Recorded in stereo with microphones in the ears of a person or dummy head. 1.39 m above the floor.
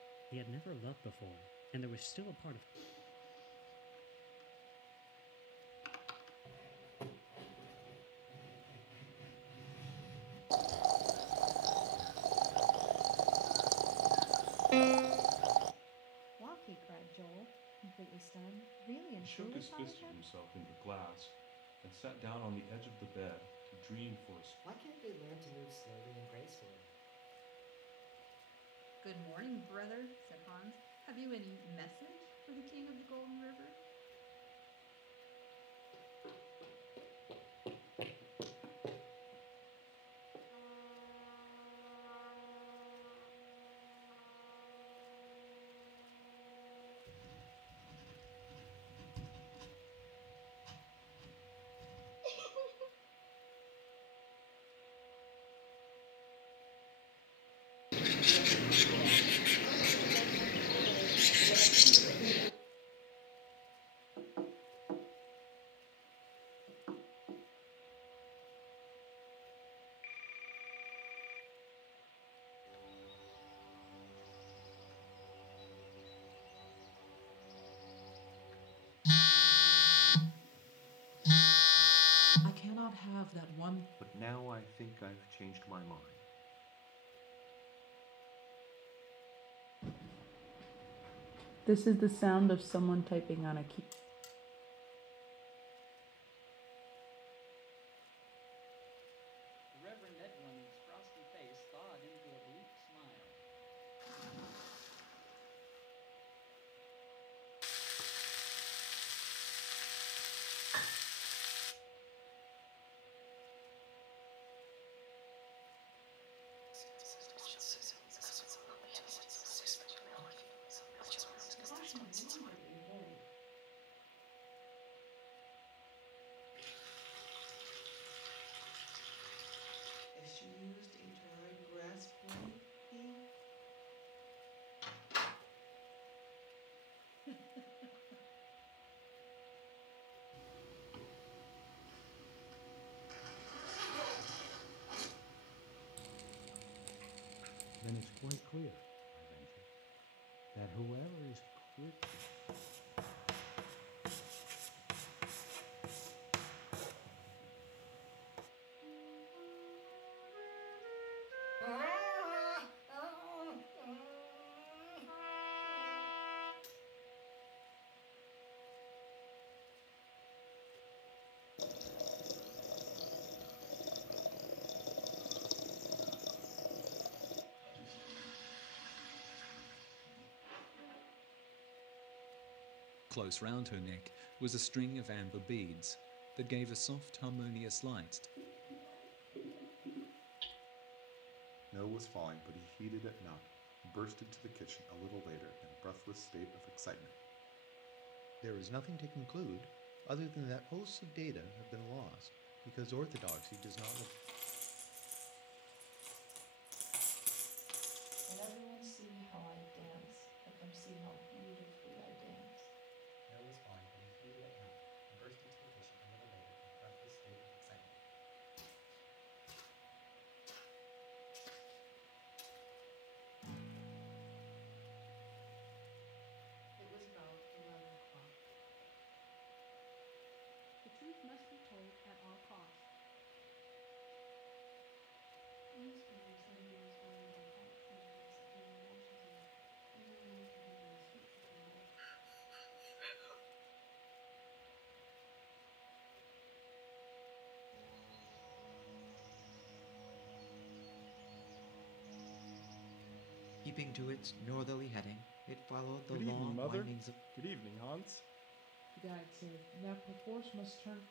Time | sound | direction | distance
0.3 | a man speaking | 45° left (ahead or behind) | 0.5 m
2.8 | typing on a keyboard | 65° left (ahead or behind) | 1.0 m
6.5 | cutlery clinking | 15° left (ahead or behind) | 3.5 m
10.5 | boiling | 70° right (ahead or behind) | 0.6 m
14.7 | a piano | 55° right (ahead or behind) | 0.6 m
16.4 | a woman speaking | 15° left (ahead or behind) | 1.4 m
19.2 | a man speaking | 35° right (ahead or behind) | 2 m
24.6 | a man speaking | centre (ahead or behind) | 3.5 m
29.0 | a woman speaking | 80° right | 2.5 m
35.9 | running footsteps | 60° left (ahead or behind) | 4 m
40.5 | a trumpet | 65° left (ahead or behind) | 2 m
47.1 | writing | 75° right (ahead or behind) | 8.5 m
52.2 | a giggle | 45° right (ahead or behind) | 7 m
57.9 | a bird | 50° left (ahead or behind) | 0.5 m
64.2 | knocking | 85° right | 1.0 m
70.0 | a phone ringing | 30° left (ahead or behind) | 0.6 m
72.7 | a bird | 50° left (ahead or behind) | 1.4 m
79.0 | a phone buzzing | 45° left (ahead or behind) | 0.6 m
82.4 | a woman speaking | 70° left (ahead or behind) | 1.8 m
84.0 | a man speaking | 15° left (ahead or behind) | 1.0 m
89.8 | typing on a keyboard | centre (ahead or behind) | 0.5 m
93.9 | a buzzer | 70° left (ahead or behind) | 2.5 m
99.7 | a man speaking | centre (ahead or behind) | 2.5 m
104.0 | a splash | 70° left (ahead or behind) | 1.5 m
107.6 | frying | 60° left (ahead or behind) | 0.8 m
110.7 | a piano | 70° right (ahead or behind) | 6 m
116.7 | whispering | 80° right | 1.6 m
121.6 | a woman speaking | 70° right (ahead or behind) | 6.5 m
126.5 | a running tap | 75° right (ahead or behind) | 7 m
130.2 | a woman speaking | 40° left (ahead or behind) | 5 m
132.3 | a gunshot | 25° right (ahead or behind) | 1.3 m
134.8 | a door slam | 60° left (ahead or behind) | 3 m
137.3 | a giggle | 35° left (ahead or behind) | 2.5 m
140.3 | a zipper | 50° right (ahead or behind) | 9.5 m
146.0 | dripping | 30° right (ahead or behind) | 0.5 m
147.8 | a man speaking | 75° left (ahead or behind) | 0.5 m
152.0 | writing | 45° right (ahead or behind) | 0.5 m
158.8 | a flute | 75° right (ahead or behind) | 3 m
161.6 | crying | centre (ahead or behind) | 3 m
165.1 | a trumpet | 35° left (ahead or behind) | 1.8 m
166.6 | a dropped coin | 55° left (ahead or behind) | 3.5 m
171.6 | boiling | 75° left (ahead or behind) | 0.8 m
177.5 | a toilet flushing | 55° right (ahead or behind) | 9.5 m
180.4 | a squeak | 70° right (ahead or behind) | 8 m
183.1 | a man speaking | 50° right (ahead or behind) | 0.7 m
188.4 | boiling | 40° right (ahead or behind) | 3.5 m
190.4 | hammering | 60° right (ahead or behind) | 9 m
191.7 | a man speaking | 55° right (ahead or behind) | 1.3 m
198.4 | a man speaking | 50° right (ahead or behind) | 1.0 m
203.2 | a dropped coin | 5° right (ahead or behind) | 3.5 m
208.3 | a woman speaking | 40° right (ahead or behind) | 6 m
213.3 | a man speaking | 85° right | 5.5 m
218.6 | footsteps | 70° left (ahead or behind) | 3.5 m
223.4 | a guitar | 75° left (ahead or behind) | 2 m
226.8 | a woman speaking | 70° right (ahead or behind) | 6.5 m
230.8 | a woman speaking | centre (ahead or behind) | 1.3 m
235.7 | a woman speaking | 85° right | 6 m
242.0 | breathing | 5° right (ahead or behind) | 1.5 m
247.7 | a bird | 85° right | 6.5 m
253.7 | a man speaking | 50° left (ahead or behind) | 0.9 m
256.1 | a man speaking | 15° left (ahead or behind) | 0.7 m
259.0 | a woman speaking | 25° right (ahead or behind) | 1.5 m